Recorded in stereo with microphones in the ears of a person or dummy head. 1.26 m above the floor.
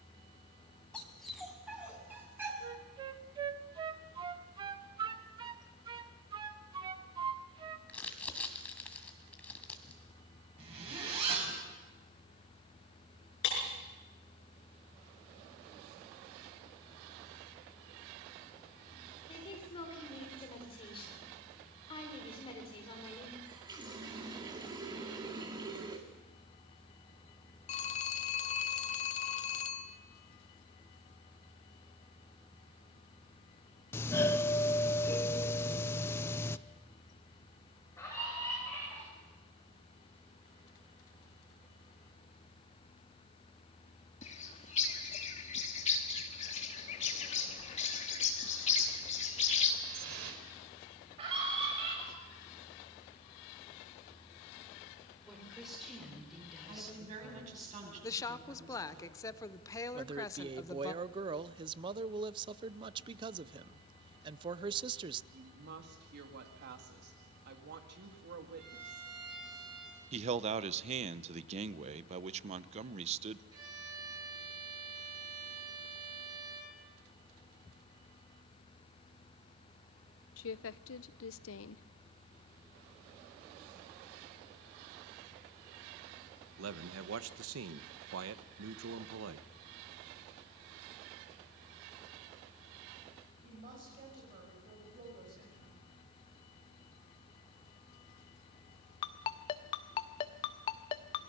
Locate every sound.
0.9 s a dog barking: 5° left (ahead or behind), 3 m; by 2.5 s 15° right (ahead or behind), 4.5 m
2.6 s a flute: 25° right (ahead or behind), 1.2 m
7.9 s crumpling: 5° left (ahead or behind), 2 m
10.6 s a zipper: 30° right (ahead or behind), 6.5 m
13.4 s breaking glass: 75° left (ahead or behind), 6 m
19.3 s a woman speaking: 30° left (ahead or behind), 4 m
23.5 s a running tap: 20° right (ahead or behind), 2 m
27.7 s a phone ringing: 40° left (ahead or behind), 0.8 m
33.9 s a doorbell: 15° left (ahead or behind), 0.6 m
38.0 s a scream: 20° left (ahead or behind), 7 m
44.2 s a bird: 40° left (ahead or behind), 1.2 m
49.8 s dripping: 75° right (ahead or behind), 4.5 m
51.2 s a scream: 30° right (ahead or behind), 8.5 m
55.2 s a woman speaking: 5° right (ahead or behind), 4 m
56.7 s a woman speaking: 45° right (ahead or behind), 9 m
58.0 s a woman speaking: 20° left (ahead or behind), 0.9 m
59.9 s a man speaking: 25° right (ahead or behind), 0.7 m
65.3 s a woman speaking: 55° right (ahead or behind), 2 m
68.6 s a violin: 50° right (ahead or behind), 7 m
70.1 s a man speaking: 35° right (ahead or behind), 0.8 m
73.5 s a violin: 25° right (ahead or behind), 5.5 m
80.4 s a woman speaking: 75° left (ahead or behind), 0.6 m
86.6 s a man speaking: 75° right (ahead or behind), 0.9 m
93.4 s a woman speaking: 40° right (ahead or behind), 6.5 m
99.0 s a ringtone: 20° left (ahead or behind), 0.5 m